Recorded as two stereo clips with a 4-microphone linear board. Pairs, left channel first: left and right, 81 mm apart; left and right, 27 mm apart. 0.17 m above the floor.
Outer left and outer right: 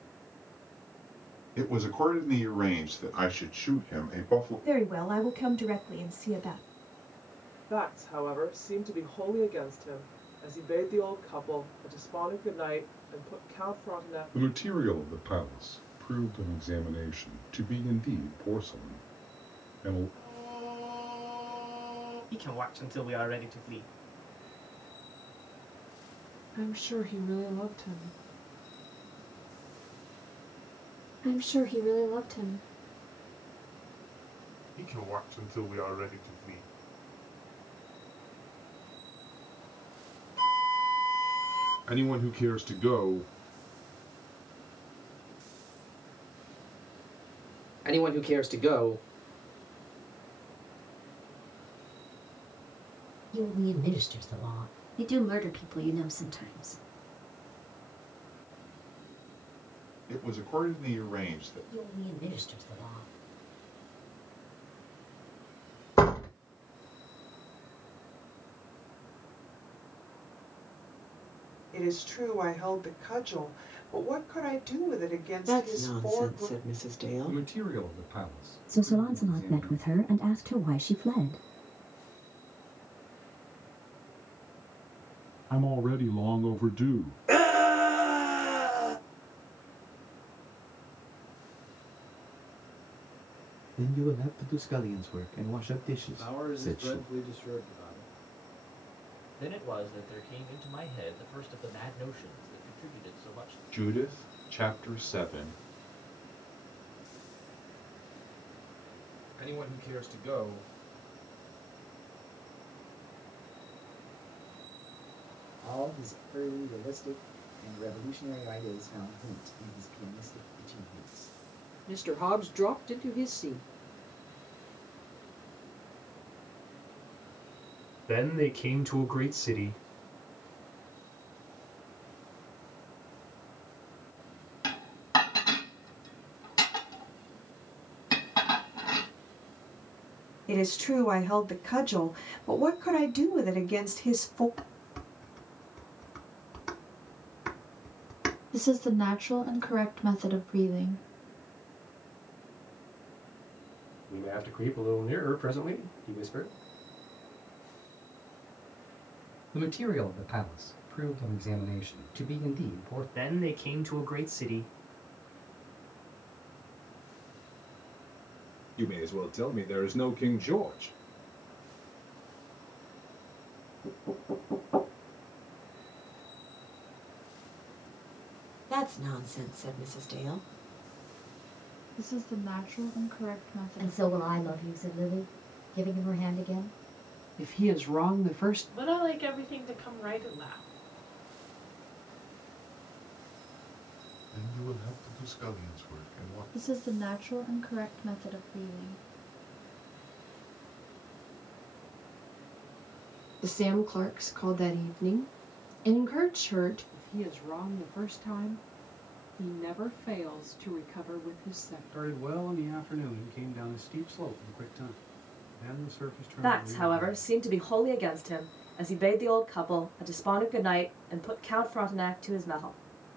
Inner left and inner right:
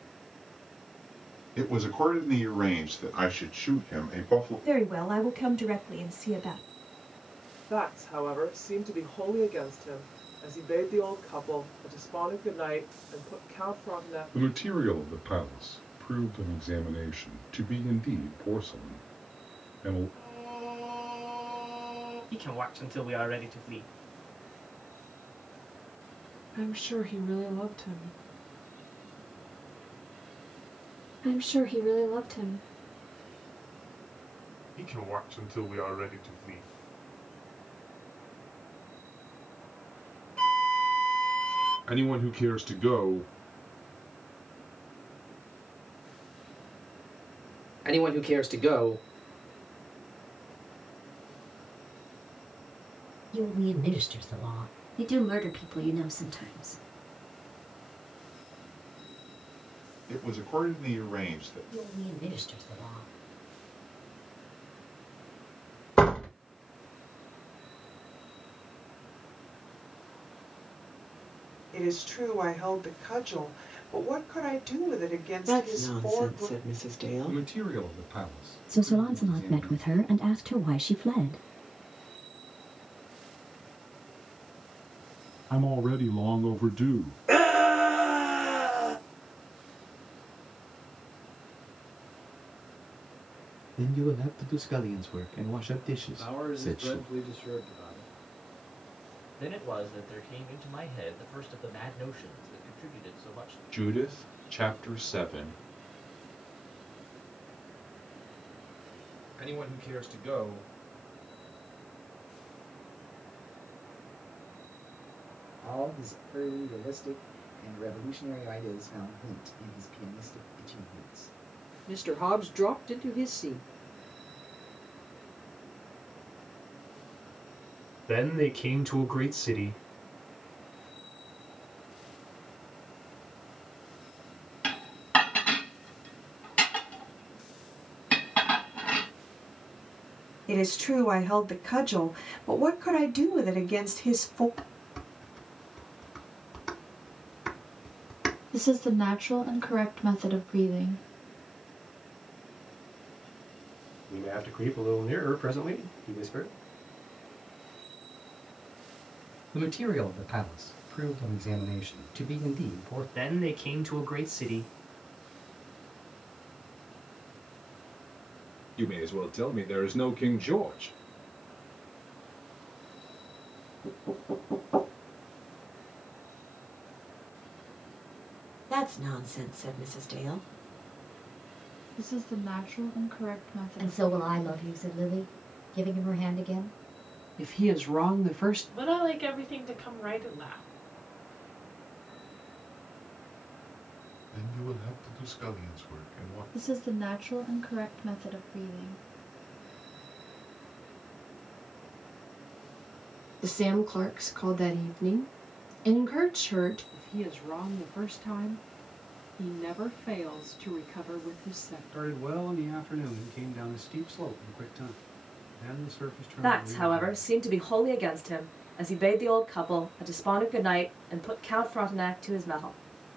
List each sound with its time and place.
1.6 s a man speaking: 25° right (ahead or behind), 1.4 m; by 4.5 s 25° left (ahead or behind), 1.8 m
4.7 s a woman speaking: 10° right (ahead or behind), 1.2 m
7.7 s a woman speaking: 30° left (ahead or behind), 1.7 m
14.3 s a man speaking: centre (ahead or behind), 2 m
20.2 s singing: 5° left (ahead or behind), 2.0 m
22.3 s a man speaking: 5° left (ahead or behind), 1.8 m
26.5 s a woman speaking: 40° left (ahead or behind), 2.0 m
31.2 s a woman speaking: 5° left (ahead or behind), 1.2 m
34.8 s a man speaking: 30° right (ahead or behind), 1.3 m
40.4 s a flute: 40° left (ahead or behind), 0.6 m
41.9 s a man speaking: 5° right (ahead or behind), 1.3 m
47.9 s a man speaking: 5° left (ahead or behind), 1.2 m
53.3 s a woman speaking: 35° right (ahead or behind), 1.3 m
55.0 s a woman speaking: centre (ahead or behind), 1.8 m
60.1 s a man speaking: 5° right (ahead or behind), 1.5 m
61.7 s a woman speaking: 20° left (ahead or behind), 1.4 m
66.0 s a door slam: 40° left (ahead or behind), 1.5 m
71.7 s a woman speaking: 15° left (ahead or behind), 1.8 m
75.5 s a woman speaking: 5° left (ahead or behind), 1.1 m
77.3 s a man speaking: 20° right (ahead or behind), 1.2 m
78.7 s a woman speaking: 30° right (ahead or behind), 1.3 m
85.5 s a man speaking: 10° right (ahead or behind), 1.2 m
87.3 s a shout: 5° left (ahead or behind), 1.4 m
93.8 s a man speaking: 25° right (ahead or behind), 1.6 m
96.2 s a man speaking: 5° left (ahead or behind), 1.4 m
99.4 s a man speaking: 15° left (ahead or behind), 2.0 m
103.7 s a man speaking: 20° left (ahead or behind), 1.0 m
109.4 s a man speaking: 20° right (ahead or behind), 1.5 m
115.6 s a man speaking: 10° right (ahead or behind), 1.8 m
121.9 s a woman speaking: centre (ahead or behind), 1.2 m
128.1 s a man speaking: 5° left (ahead or behind), 1.0 m
134.6 s dishes clattering: 55° left (ahead or behind), 1.2 m
140.5 s a woman speaking: 15° left (ahead or behind), 1.0 m
144.6 s dishes clattering: 5° right (ahead or behind), 0.8 m
148.5 s a woman speaking: 5° left (ahead or behind), 1.3 m
154.1 s a man speaking: 20° left (ahead or behind), 1.9 m
159.5 s a man speaking: 20° left (ahead or behind), 1.2 m
163.2 s a man speaking: 25° right (ahead or behind), 1.1 m
168.8 s a man speaking: 40° left (ahead or behind), 1.3 m
173.8 s knocking: 10° left (ahead or behind), 1.4 m
178.7 s a woman speaking: centre (ahead or behind), 1.6 m
182.0 s a woman speaking: 30° left (ahead or behind), 1.7 m
183.8 s a woman speaking: 30° left (ahead or behind), 1.2 m
187.4 s a woman speaking: 20° left (ahead or behind), 1.2 m
188.7 s a woman speaking: 20° left (ahead or behind), 1.9 m
194.3 s a man speaking: 10° left (ahead or behind), 2 m
196.5 s a woman speaking: centre (ahead or behind), 1.6 m
203.4 s a woman speaking: 20° left (ahead or behind), 1.9 m
206.9 s a woman speaking: 30° left (ahead or behind), 1.6 m
211.9 s a man speaking: 20° right (ahead or behind), 1.0 m
216.4 s a woman speaking: 10° left (ahead or behind), 1.2 m